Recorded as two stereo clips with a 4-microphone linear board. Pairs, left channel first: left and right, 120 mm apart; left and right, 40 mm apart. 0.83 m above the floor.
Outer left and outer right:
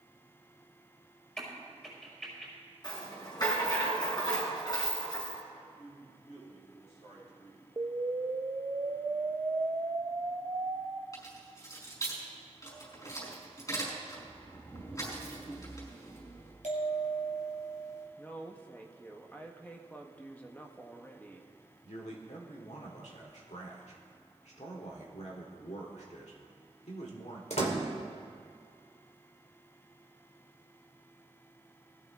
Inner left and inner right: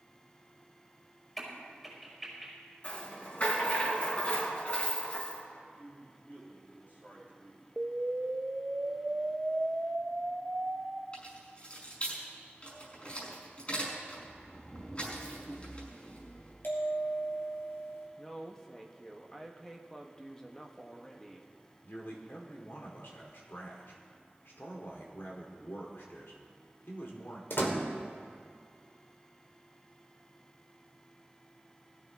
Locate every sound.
1.4 s a crack: 5° left (ahead or behind), 5.5 m
2.8 s a rattle: 35° left (ahead or behind), 4 m
5.5 s a man speaking: 60° left (ahead or behind), 5 m
7.8 s an explosion: 30° right (ahead or behind), 0.5 m
11.1 s keys jangling: 30° left (ahead or behind), 5.5 m
16.6 s a bell: 70° left (ahead or behind), 3 m
18.2 s a woman speaking: 15° left (ahead or behind), 1.2 m
21.8 s a man speaking: 70° left (ahead or behind), 1.8 m
27.5 s a door slam: 70° left (ahead or behind), 2 m